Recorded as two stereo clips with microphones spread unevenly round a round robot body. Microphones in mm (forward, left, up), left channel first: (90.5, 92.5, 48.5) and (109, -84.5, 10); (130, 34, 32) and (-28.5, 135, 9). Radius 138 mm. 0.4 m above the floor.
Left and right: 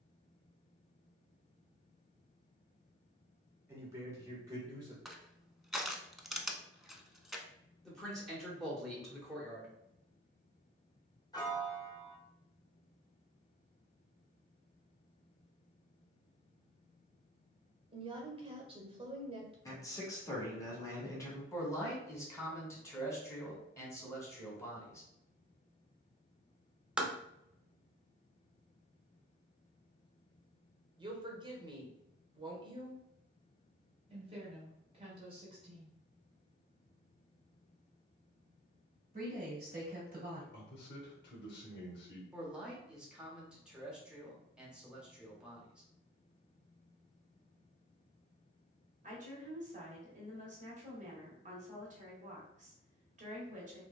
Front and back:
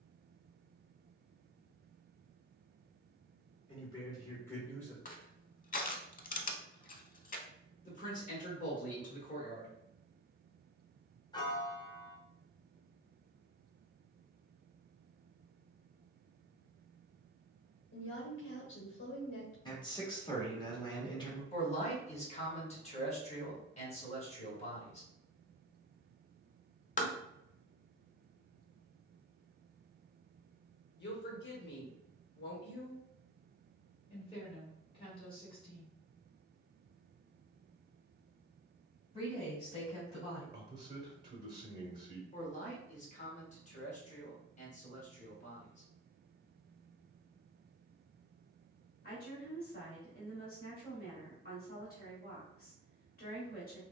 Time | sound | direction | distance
3.7 | a man speaking | 80° right | 1.2 m
5.0 | crushing | 10° left | 0.6 m
7.8 | a man speaking | 5° right | 1.3 m
11.3 | a piano | 25° left | 1.1 m
17.9 | a woman speaking | 45° right | 1.4 m
19.6 | a man speaking | 20° left | 1.5 m
21.5 | a man speaking | 15° left | 1.9 m
27.0 | tapping | 25° right | 0.6 m
31.0 | a woman speaking | 40° right | 1.3 m
34.1 | a woman speaking | 95° right | 1.7 m
39.1 | a woman speaking | 90° right | 1.8 m
40.5 | a man speaking | 95° left | 1.2 m
42.3 | a man speaking | 25° right | 1.2 m
49.0 | a woman speaking | 75° right | 1.5 m